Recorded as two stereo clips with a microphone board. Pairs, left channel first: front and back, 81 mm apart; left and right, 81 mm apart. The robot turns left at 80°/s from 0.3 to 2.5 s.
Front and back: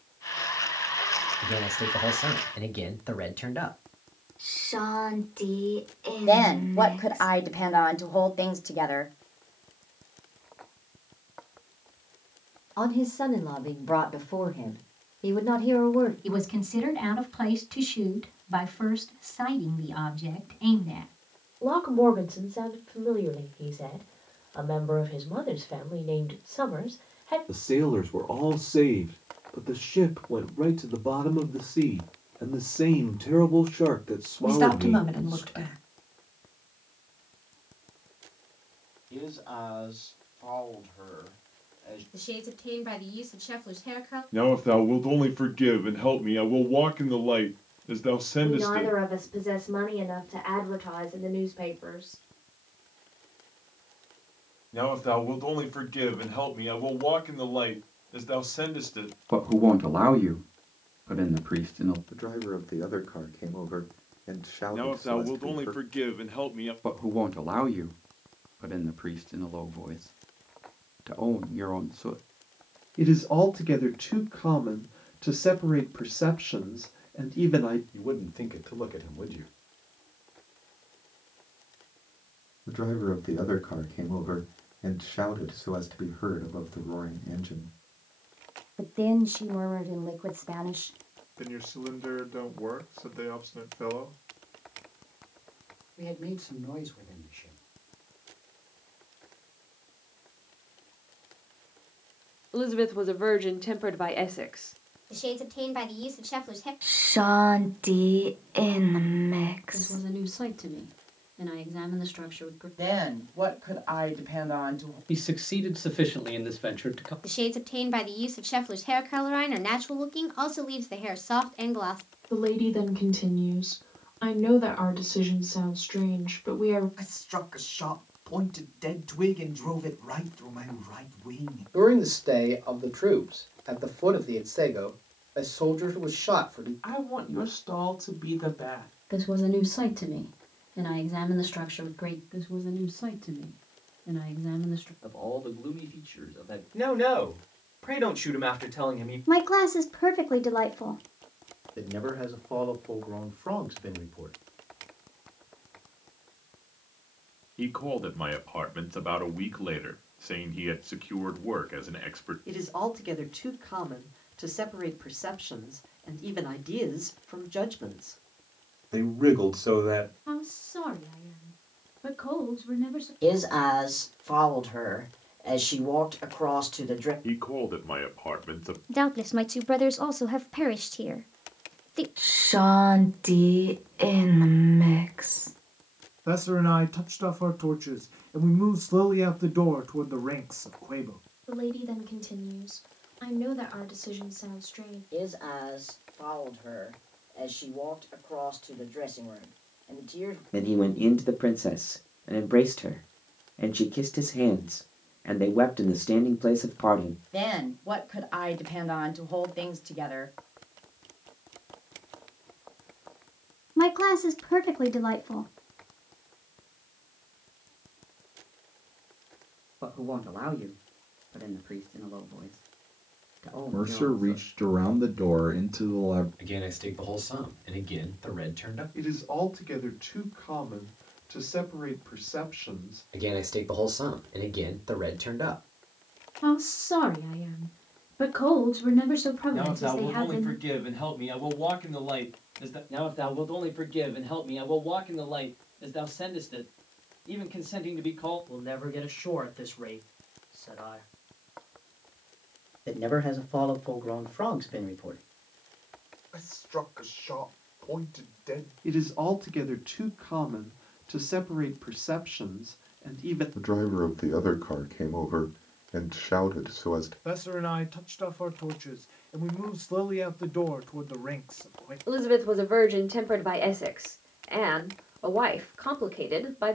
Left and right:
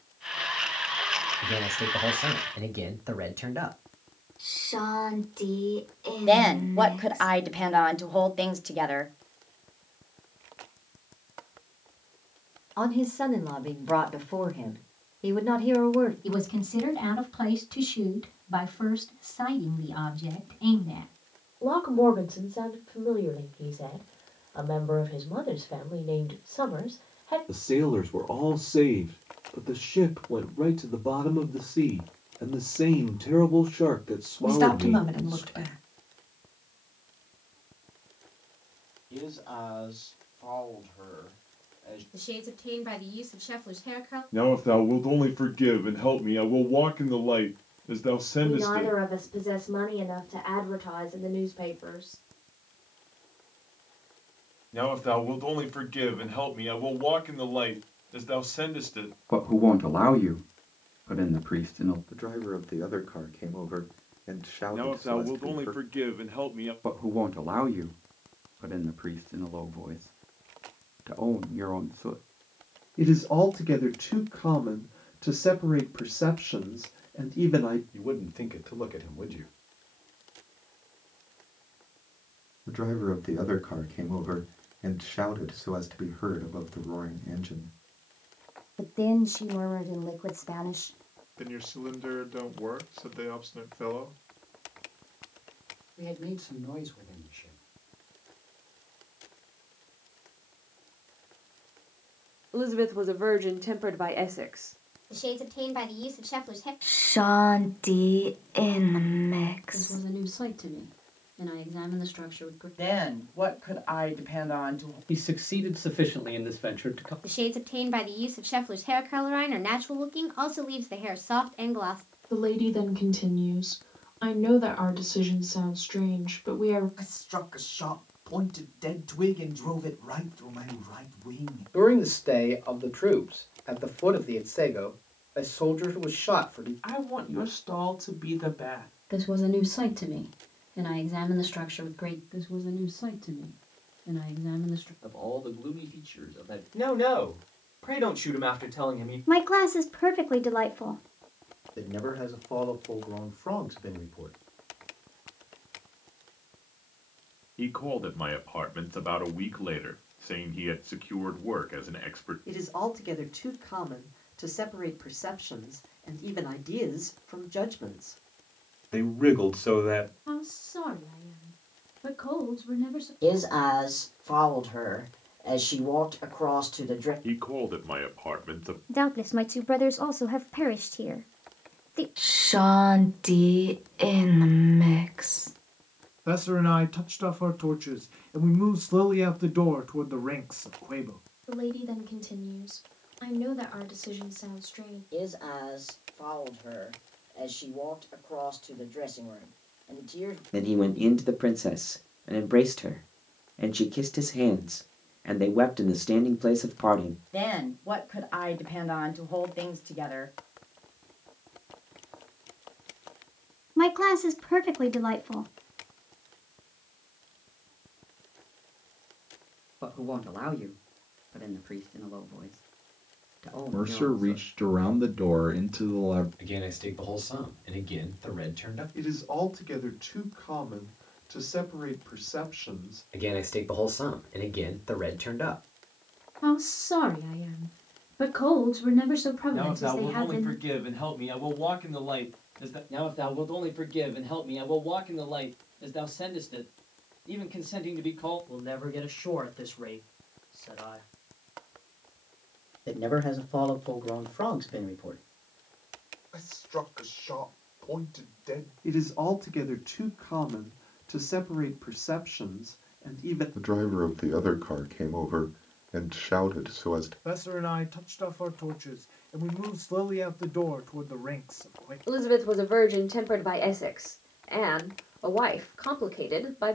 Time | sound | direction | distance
1.4 | a man speaking | 30° left | 1.0 m
4.4 | a woman speaking | 70° left | 2 m
6.3 | a woman speaking | 5° right | 0.8 m
12.8 | a woman speaking | 25° left | 1.0 m
16.2 | a woman speaking | 85° left | 2 m
21.6 | a woman speaking | 85° left | 1.7 m
27.5 | a man speaking | 75° left | 1.6 m
34.4 | a woman speaking | 70° left | 2.5 m
39.1 | a man speaking | 60° left | 3.5 m
42.1 | a woman speaking | 45° left | 3.5 m
44.3 | a man speaking | 80° left | 0.6 m
48.4 | a woman speaking | 70° left | 2 m
54.7 | a man speaking | 30° left | 1.4 m
59.3 | a man speaking | 130° left | 0.8 m
62.1 | a man speaking | 35° left | 1.0 m
64.7 | a man speaking | 65° right | 0.5 m
66.8 | a man speaking | 100° right | 0.6 m
73.0 | a man speaking | 60° left | 0.9 m
77.9 | a man speaking | 45° left | 1.9 m
82.7 | a man speaking | 25° left | 1.4 m
88.8 | a woman speaking | 125° left | 0.7 m
91.4 | a man speaking | 160° right | 1.1 m
96.0 | a man speaking | 50° left | 2.5 m
102.5 | a woman speaking | 70° right | 0.6 m
105.1 | a woman speaking | 90° left | 1.9 m
106.8 | a woman speaking | 130° left | 0.5 m
109.7 | a woman speaking | 95° left | 1.5 m
112.8 | a woman speaking | 145° left | 1.4 m
115.1 | a man speaking | 70° left | 1.1 m
117.2 | a woman speaking | 65° right | 0.7 m
122.3 | a woman speaking | 70° left | 2 m
127.0 | a man speaking | 80° left | 2.5 m
131.7 | a man speaking | 145° left | 1.2 m
136.8 | a woman speaking | 40° left | 1.9 m
139.1 | a woman speaking | 45° left | 1.6 m
142.3 | a woman speaking | 70° left | 1.1 m
145.0 | a man speaking | 55° left | 2.0 m
146.7 | a man speaking | 75° left | 3 m
149.3 | a woman speaking | 30° left | 0.9 m
151.8 | a man speaking | 115° left | 1.3 m
157.6 | a man speaking | 115° left | 0.9 m
162.5 | a man speaking | 105° left | 1.5 m
168.9 | a man speaking | 160° left | 1.0 m
170.3 | a woman speaking | 70° left | 1.4 m
173.2 | a man speaking | 90° left | 1.7 m
177.2 | a man speaking | 35° right | 0.6 m
178.9 | a woman speaking | 85° left | 0.5 m
182.2 | a woman speaking | 155° right | 0.7 m
186.3 | a man speaking | 155° right | 1.0 m
191.5 | a woman speaking | 55° left | 3.5 m
195.1 | a man speaking | 65° left | 2.5 m
200.5 | a man speaking | 10° left | 0.7 m
207.3 | a woman speaking | 105° left | 1.1 m
213.8 | a woman speaking | 10° left | 1.2 m
219.8 | a man speaking | 175° right | 1.0 m
223.7 | a man speaking | 170° right | 1.1 m
226.4 | a man speaking | 55° left | 3.5 m
228.9 | a man speaking | 55° left | 2 m
233.1 | a man speaking | 150° left | 1.1 m
236.4 | a woman speaking | 45° left | 1.2 m
239.5 | a man speaking | 45° left | 4 m
242.9 | a man speaking | 65° left | 3.5 m
248.5 | a man speaking | 55° left | 3 m
252.9 | a man speaking | 65° left | 2.5 m
256.3 | a man speaking | 60° left | 3 m
258.8 | a man speaking | 115° left | 1.1 m
263.6 | a man speaking | straight ahead | 0.9 m
267.2 | a man speaking | 65° left | 0.9 m
272.1 | a woman speaking | 120° left | 1.1 m